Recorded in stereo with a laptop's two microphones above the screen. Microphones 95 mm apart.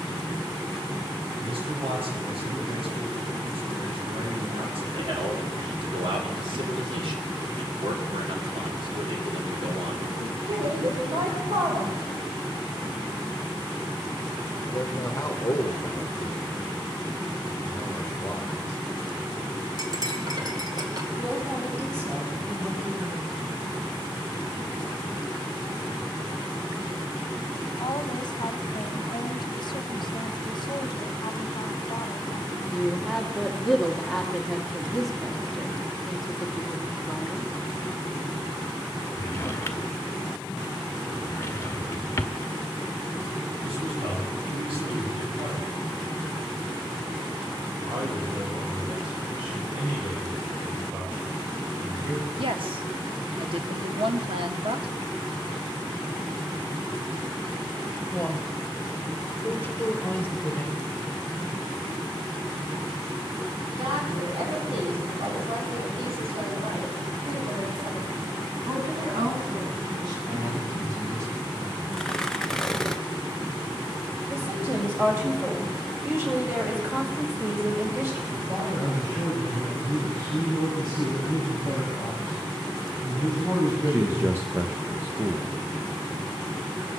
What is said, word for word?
Mister Watson was an expert in learning lots of the hell to go out into civilization, work for enough time so that they can go on. Hey, this is my father. I don't know how old I must be. How much wise. What kind of insight do you have? All of us have been owing to the circumstance the soldier having found water. You have but little to apprehend from his character into the beginning of life. This was not a easily departed. I would go on the expedition anyway. Yes, I did with one plan, but one. Portugal einzuführen. Ja, everything. Aber was für dieses war dabei. The symptoms are twofold. Usually there is constant sneezing and discharge. She's just fresh from school.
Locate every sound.
1.4 s a man speaking: 80° right, 6 m; by 4.8 s 75° right (ahead or behind), 5.5 m
4.9 s a man speaking: 70° right (ahead or behind), 3 m
10.2 s a woman speaking: 85° right, 4 m
14.6 s a man speaking: 30° left (ahead or behind), 1.1 m
19.8 s cutlery clinking: 45° right (ahead or behind), 2.5 m
21.2 s a woman speaking: 20° right (ahead or behind), 6 m
27.8 s a woman speaking: 50° left (ahead or behind), 1.1 m
32.7 s a woman speaking: centre (ahead or behind), 1.5 m
39.1 s a drawer: 30° left (ahead or behind), 0.8 m
43.6 s a man speaking: 80° right, 7.5 m
47.8 s a man speaking: 60° right (ahead or behind), 3.5 m
52.4 s a woman speaking: 70° right (ahead or behind), 1.4 m
58.1 s a woman speaking: 20° left (ahead or behind), 3.5 m
63.7 s a woman speaking: 90° right, 7 m
68.7 s a woman speaking: 45° right (ahead or behind), 8.5 m
70.3 s a man speaking: 35° right (ahead or behind), 6 m
71.9 s tearing paper: 5° left (ahead or behind), 0.9 m
74.3 s a woman speaking: 20° right (ahead or behind), 5 m
78.3 s a man speaking: 55° right (ahead or behind), 5.5 m
83.9 s a man speaking: 25° right (ahead or behind), 0.7 m